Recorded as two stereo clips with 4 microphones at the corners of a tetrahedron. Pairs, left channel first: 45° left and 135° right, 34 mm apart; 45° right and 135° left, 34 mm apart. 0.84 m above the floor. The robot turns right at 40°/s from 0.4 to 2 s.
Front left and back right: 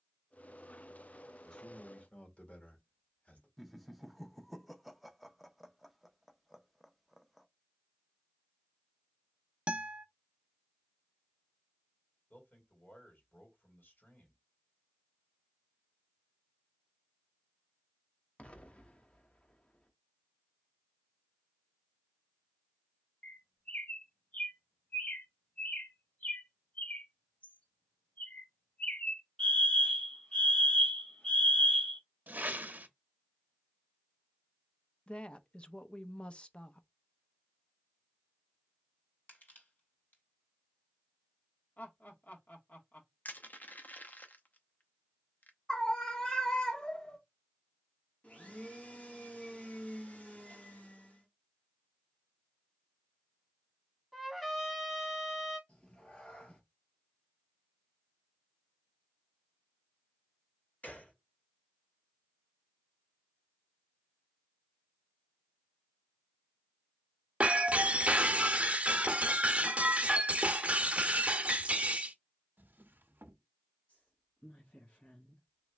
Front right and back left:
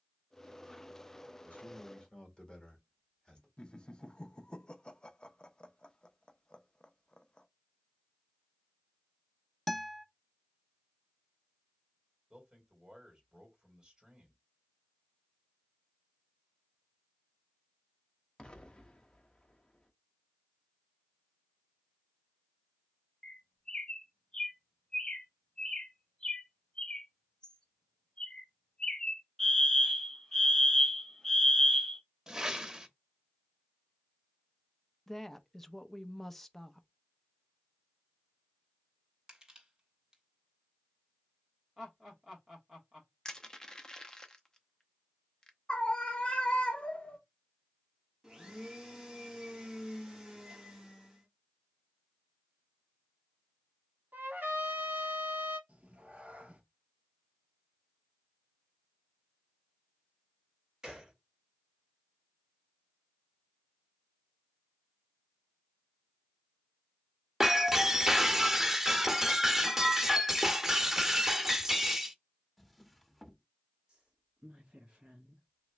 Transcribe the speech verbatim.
The cleaner you smell it, the better. Has the They'll think the wires broke from the strain. That is what we must stop. My fair friend,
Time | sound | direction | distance
1.4 | a man speaking | 10° right | 1.9 m
3.6 | laughter | 45° right | 0.6 m
9.7 | a guitar | 115° right | 0.5 m
12.3 | a man speaking | 65° left | 2.5 m
18.4 | an explosion | 5° left | 0.8 m
23.2 | a bird | 15° left | 0.6 m
29.4 | a fire alarm | 25° left | 1.5 m
32.3 | a whoosh | 155° right | 0.6 m
35.1 | a woman speaking | 30° left | 0.5 m
39.3 | crushing | 65° left | 2.5 m
41.8 | laughter | 65° left | 1.9 m
43.2 | crushing | 25° left | 0.7 m
45.7 | a scream | 15° right | 1.2 m
48.2 | a blender | 60° left | 1.5 m
54.1 | a trumpet | 130° left | 1.6 m
55.7 | a cat meowing | 95° left | 1.3 m
60.8 | a gunshot | 65° left | 2.5 m
67.4 | breaking glass | 155° right | 0.6 m
72.6 | a drawer | 135° right | 0.6 m
73.9 | a woman speaking | 70° left | 1.2 m